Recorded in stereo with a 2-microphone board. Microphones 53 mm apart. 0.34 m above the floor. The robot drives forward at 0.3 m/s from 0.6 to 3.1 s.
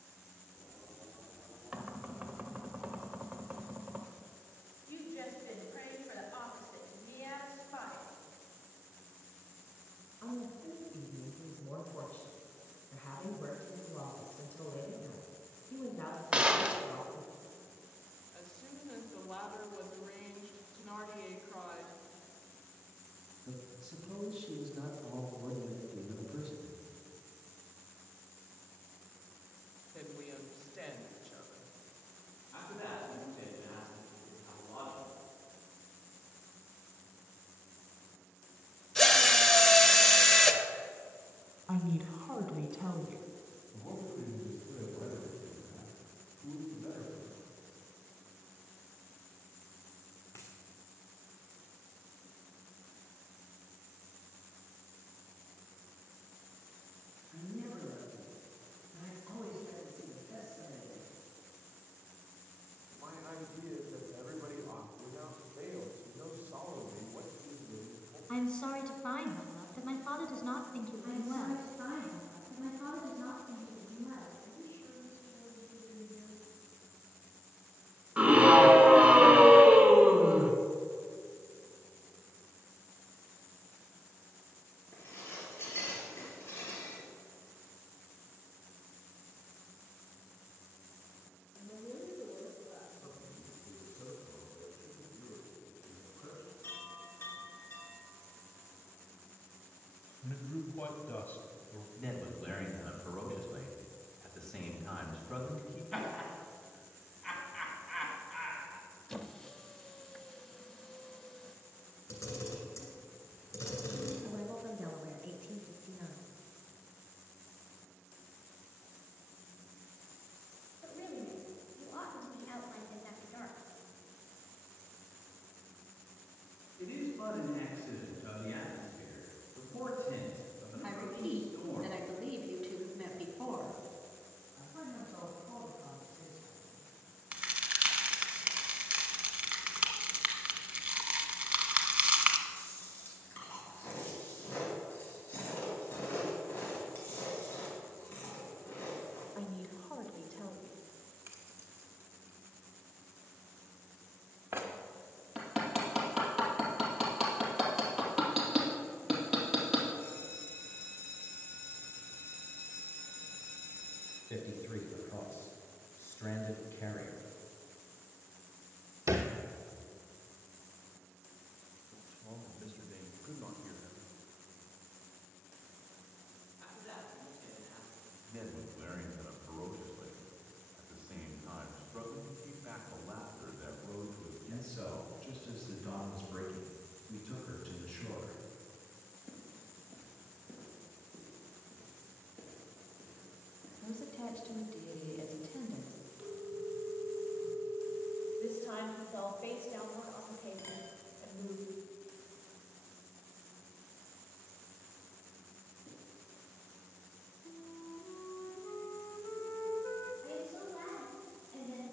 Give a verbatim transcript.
You've just been praying for the opposite. Yeah, spike. On the fifth evening, he was more fortunate, for having worked in his office until late at night, he went out to the office. As soon as the ladder was arranged, Thénardier cried, "But suppose she is not all ordinary human person? Then we understand each other." After that, he moved in and asked if he could have a lodging. I need hardly tell you. The more between the clear weather and that, who is the better for us? I never loved you, but I always tried to see the best side of it. My idea is that everybody ought, without fail, to know solidly what he is living for. I am sorry to find, my love, that my father does not think you doing well. I am sorry to find, my love, that my father does not think you doing well. Are you sure this child is doing good? When it grew quite dusk, Ned was glaring at him ferociously, at the same time struggling to keep Arrival from Delaware, eighteen sixty-nine. But really, Ned, you oughtn't to be out like this after dark. It is but an accident of the atmosphere, the portent of an I repeat storm. That I believe you two have met before. I find myself called upon to say something. I need hardly tell you. fifty-three across. Stranded carrier. But Tom and Mister Dane could not hear them. After that, he moved in and asked. Ned was glaring at him ferociously, at the same time struggling to keep back the laughter that rose to his lips. And so, just as the dawn was breaking, we took her to the shore. Those attached to a deity as attendants. This time he fell face downward on the pavement and moved. I am so glad. And then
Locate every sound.
1.7 s knocking: 20° right (ahead or behind), 0.9 m; by 4.1 s 25° right (ahead or behind), 0.8 m
4.9 s a woman speaking: 55° left (ahead or behind), 2.5 m
10.2 s a woman speaking: 35° left (ahead or behind), 1.7 m
16.3 s a gunshot: 20° right (ahead or behind), 0.7 m
18.3 s a woman speaking: 15° left (ahead or behind), 1.3 m
23.4 s a man speaking: 5° right (ahead or behind), 2 m
29.9 s a woman speaking: 5° left (ahead or behind), 1.3 m
32.5 s a man speaking: 50° left (ahead or behind), 3.5 m
39.0 s a drill: 10° left (ahead or behind), 0.8 m
41.7 s a woman speaking: 20° right (ahead or behind), 1.0 m
43.7 s a man speaking: 40° left (ahead or behind), 2.5 m
50.4 s a dropped coin: 75° left (ahead or behind), 2 m
57.3 s a man speaking: centre (ahead or behind), 3.5 m
62.9 s a man speaking: 35° right (ahead or behind), 1.5 m
68.3 s a woman speaking: 25° left (ahead or behind), 1.0 m
71.0 s a woman speaking: 5° right (ahead or behind), 3 m
74.4 s a woman speaking: 65° left (ahead or behind), 2.5 m
78.2 s a scream: 25° right (ahead or behind), 1.2 m
84.9 s dishes clattering: 55° left (ahead or behind), 3.5 m
91.5 s a woman speaking: 45° left (ahead or behind), 3.5 m
92.9 s a man speaking: 70° left (ahead or behind), 2.5 m
96.6 s a chime: 50° left (ahead or behind), 2 m
100.2 s a man speaking: 40° left (ahead or behind), 1.5 m
102.0 s a man speaking: 10° left (ahead or behind), 2 m
105.9 s laughter: 5° left (ahead or behind), 2.5 m
109.1 s a squeak: 10° left (ahead or behind), 0.6 m
112.1 s a camera shutter: 80° left, 2 m
114.2 s a woman speaking: 20° right (ahead or behind), 1.5 m
120.8 s a woman speaking: 45° left (ahead or behind), 1.8 m
126.8 s a man speaking: 50° left (ahead or behind), 3.5 m
130.8 s a woman speaking: 10° right (ahead or behind), 2.5 m
134.5 s a man speaking: 5° left (ahead or behind), 3.5 m
137.3 s a crack: 25° right (ahead or behind), 0.9 m
142.5 s chewing: 45° left (ahead or behind), 3 m
149.3 s a woman speaking: 20° left (ahead or behind), 1.0 m
151.3 s keys jangling: 50° right (ahead or behind), 1.3 m
155.3 s hammering: 5° right (ahead or behind), 2.5 m
160.0 s a bell: 50° left (ahead or behind), 1.9 m
164.3 s a man speaking: 60° left (ahead or behind), 1.7 m
169.1 s a thud: 70° right (ahead or behind), 0.9 m
171.9 s a man speaking: 5° right (ahead or behind), 0.9 m
176.6 s a man speaking: 25° left (ahead or behind), 3.5 m
178.3 s a man speaking: 20° right (ahead or behind), 1.9 m
184.5 s a man speaking: 15° left (ahead or behind), 4.5 m
189.3 s footsteps: centre (ahead or behind), 3 m; by 194.6 s 40° left (ahead or behind), 5.5 m
193.8 s a woman speaking: 30° left (ahead or behind), 1.8 m
196.2 s a phone ringing: 20° right (ahead or behind), 3 m
198.4 s a woman speaking: 45° left (ahead or behind), 2 m
200.6 s a clink: 60° left (ahead or behind), 1.8 m
205.9 s writing: 50° left (ahead or behind), 4.5 m
207.4 s a flute: 65° left (ahead or behind), 0.9 m
210.2 s a woman speaking: 30° left (ahead or behind), 2 m